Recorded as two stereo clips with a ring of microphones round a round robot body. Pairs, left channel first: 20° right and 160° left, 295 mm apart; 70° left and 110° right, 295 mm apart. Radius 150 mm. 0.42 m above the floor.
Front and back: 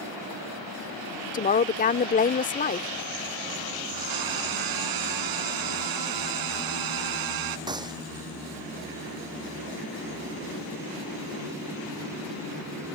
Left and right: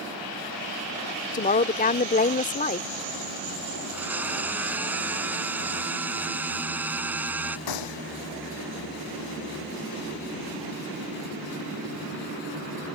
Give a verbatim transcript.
Tomorrow began the blameless life.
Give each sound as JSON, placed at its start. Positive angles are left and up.
{"t": 1.3, "sound": "a woman speaking", "azimuth_deg": 20}
{"t": 3.9, "sound": "a blender", "azimuth_deg": 165}
{"t": 7.7, "sound": "a gunshot", "azimuth_deg": 80}